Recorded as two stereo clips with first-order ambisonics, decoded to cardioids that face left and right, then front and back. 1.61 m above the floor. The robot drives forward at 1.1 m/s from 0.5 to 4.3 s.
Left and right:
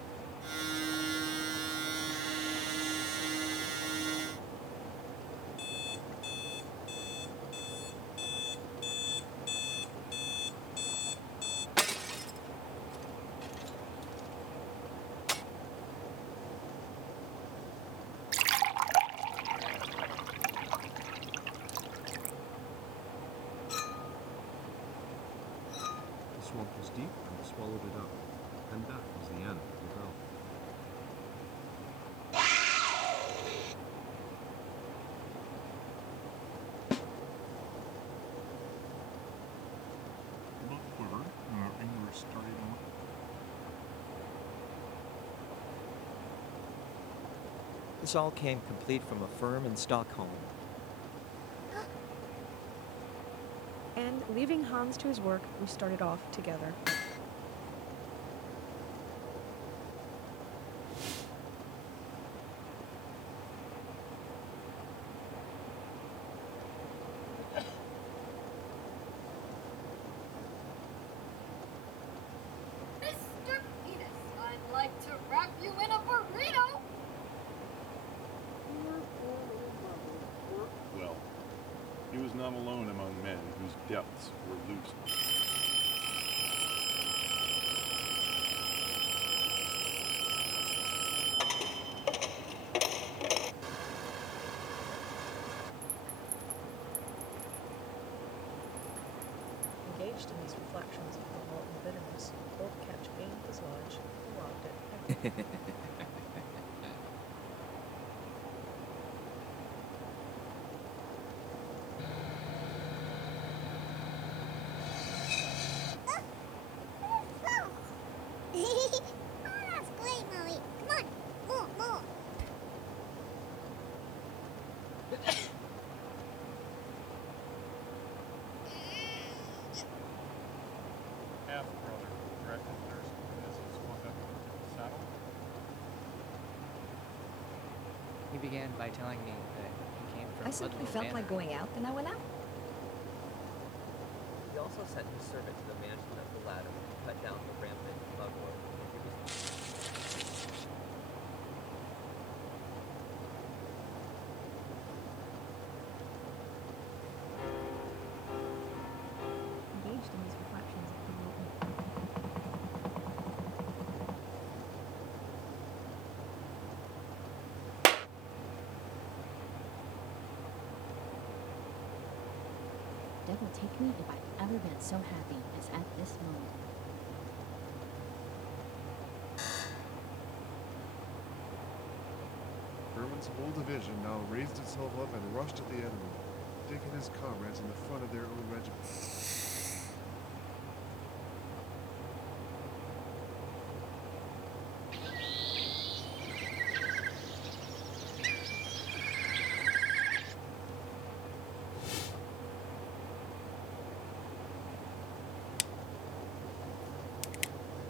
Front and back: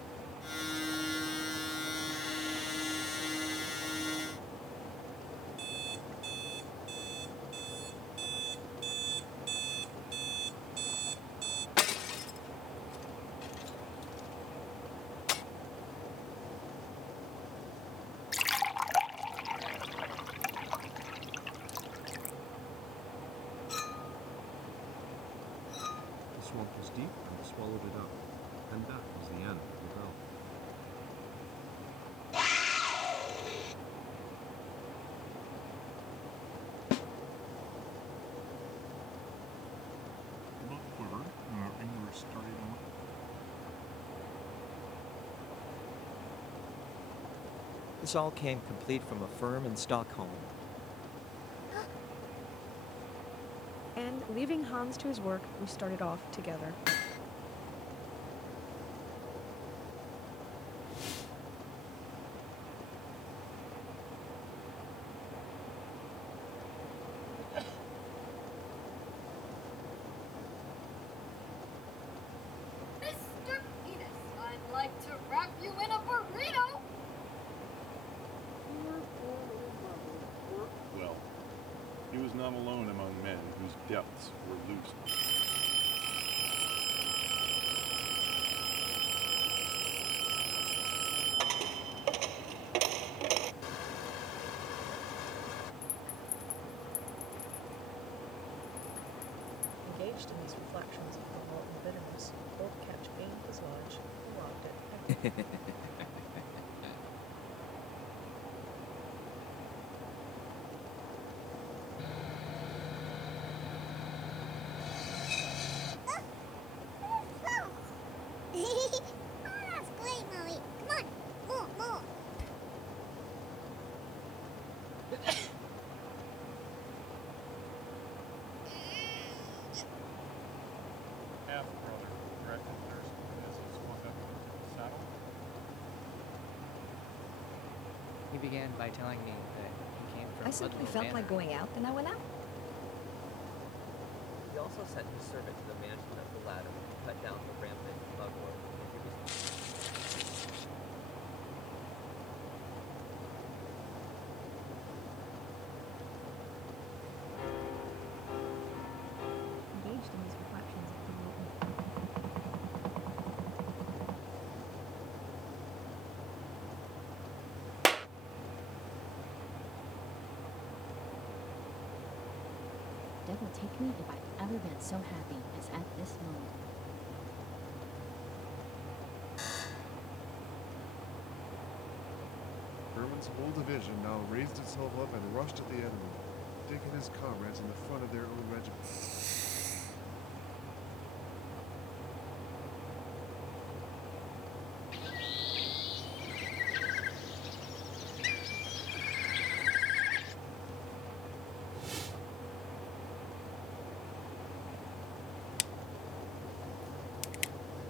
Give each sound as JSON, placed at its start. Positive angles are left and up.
{"t": 5.6, "sound": "an alarm clock", "azimuth_deg": 135}
{"t": 11.8, "sound": "breaking glass", "azimuth_deg": -5}
{"t": 18.3, "sound": "a splash", "azimuth_deg": -80}
{"t": 23.7, "sound": "a clink", "azimuth_deg": 65}
{"t": 26.4, "sound": "a man speaking", "azimuth_deg": -160}
{"t": 32.3, "sound": "a scream", "azimuth_deg": -65}
{"t": 36.9, "sound": "a snare drum", "azimuth_deg": 20}
{"t": 40.6, "sound": "a man speaking", "azimuth_deg": -105}
{"t": 48.0, "sound": "a man speaking", "azimuth_deg": 65}
{"t": 51.7, "sound": "a gasp", "azimuth_deg": -5}
{"t": 54.0, "sound": "a woman speaking", "azimuth_deg": -80}
{"t": 56.9, "sound": "hammering", "azimuth_deg": 20}
{"t": 60.8, "sound": "a whoosh", "azimuth_deg": -50}
{"t": 67.4, "sound": "a sneeze", "azimuth_deg": 115}
{"t": 73.0, "sound": "a shout", "azimuth_deg": -75}
{"t": 78.7, "sound": "a woman speaking", "azimuth_deg": 60}
{"t": 80.9, "sound": "a man speaking", "azimuth_deg": -160}
{"t": 85.1, "sound": "a phone ringing", "azimuth_deg": -145}
{"t": 91.4, "sound": "a dropped coin", "azimuth_deg": 145}
{"t": 93.6, "sound": "crushing", "azimuth_deg": -30}
{"t": 95.8, "sound": "a rattle", "azimuth_deg": -30}
{"t": 99.9, "sound": "a woman speaking", "azimuth_deg": -155}
{"t": 105.1, "sound": "laughter", "azimuth_deg": -15}
{"t": 112.0, "sound": "sawing", "azimuth_deg": 60}
{"t": 116.1, "sound": "a child speaking", "azimuth_deg": -110}
{"t": 122.4, "sound": "a door slam", "azimuth_deg": -85}
{"t": 125.1, "sound": "a sneeze", "azimuth_deg": 125}
{"t": 128.7, "sound": "a baby crying", "azimuth_deg": 150}
{"t": 131.5, "sound": "a man speaking", "azimuth_deg": -155}
{"t": 138.3, "sound": "a man speaking", "azimuth_deg": -10}
{"t": 140.4, "sound": "a woman speaking", "azimuth_deg": 5}
{"t": 144.5, "sound": "a man speaking", "azimuth_deg": 45}
{"t": 149.3, "sound": "crumpling", "azimuth_deg": 0}
{"t": 157.4, "sound": "a piano", "azimuth_deg": 35}
{"t": 159.7, "sound": "a woman speaking", "azimuth_deg": -135}
{"t": 161.6, "sound": "knocking", "azimuth_deg": -175}
{"t": 167.8, "sound": "a clap", "azimuth_deg": -105}
{"t": 173.3, "sound": "a woman speaking", "azimuth_deg": -95}
{"t": 179.4, "sound": "a buzzer", "azimuth_deg": 60}
{"t": 182.9, "sound": "a man speaking", "azimuth_deg": 15}
{"t": 188.8, "sound": "a hiss", "azimuth_deg": -165}
{"t": 194.9, "sound": "a bird", "azimuth_deg": -40}
{"t": 201.7, "sound": "a whoosh", "azimuth_deg": 110}
{"t": 205.6, "sound": "a crack", "azimuth_deg": 35}